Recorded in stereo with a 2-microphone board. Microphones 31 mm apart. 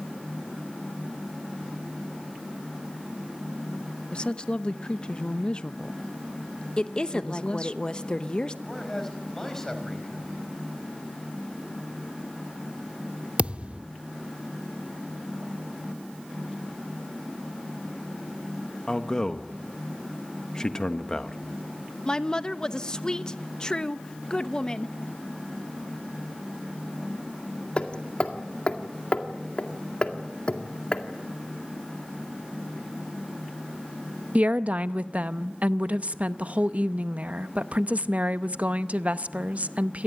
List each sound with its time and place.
4.1 s a woman speaking: 30° left (ahead or behind), 0.7 m
6.8 s a woman speaking: 30° left (ahead or behind), 1.0 m
8.7 s a man speaking: 15° left (ahead or behind), 5 m
13.4 s a thud: 40° right (ahead or behind), 0.5 m
18.9 s a man speaking: 25° left (ahead or behind), 1.2 m
22.1 s a woman speaking: 25° left (ahead or behind), 0.9 m
27.8 s hammering: 35° left (ahead or behind), 2.0 m
34.4 s a woman speaking: 50° right (ahead or behind), 0.7 m